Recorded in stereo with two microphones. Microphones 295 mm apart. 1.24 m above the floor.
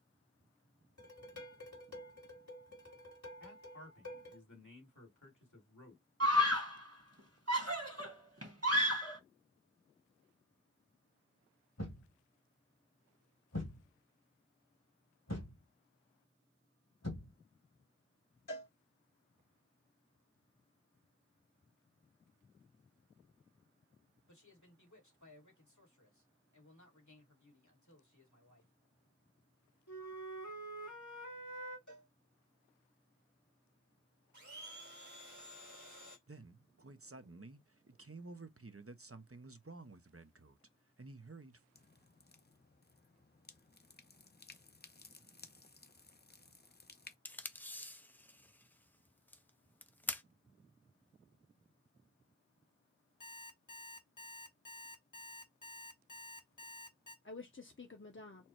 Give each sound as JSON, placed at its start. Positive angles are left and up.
{"t": 1.0, "sound": "dishes clattering", "side_deg": 65, "distance_m": 2.0}
{"t": 3.4, "sound": "a man speaking", "side_deg": 75, "distance_m": 2.0}
{"t": 6.2, "sound": "a scream", "side_deg": -50, "distance_m": 1.4}
{"t": 11.8, "sound": "a thud", "side_deg": 55, "distance_m": 1.7}
{"t": 18.5, "sound": "a cowbell", "side_deg": 85, "distance_m": 1.8}
{"t": 24.3, "sound": "a man speaking", "side_deg": 70, "distance_m": 2.0}
{"t": 29.9, "sound": "a flute", "side_deg": 75, "distance_m": 2.0}
{"t": 31.9, "sound": "a cowbell", "side_deg": 70, "distance_m": 1.3}
{"t": 34.3, "sound": "a blender", "side_deg": -65, "distance_m": 1.7}
{"t": 36.3, "sound": "a man speaking", "side_deg": -45, "distance_m": 0.6}
{"t": 41.8, "sound": "dripping", "side_deg": 35, "distance_m": 0.6}
{"t": 47.2, "sound": "tape being pulled", "side_deg": 5, "distance_m": 0.5}
{"t": 53.2, "sound": "an alarm clock", "side_deg": 70, "distance_m": 1.8}
{"t": 57.2, "sound": "a woman speaking", "side_deg": 40, "distance_m": 0.6}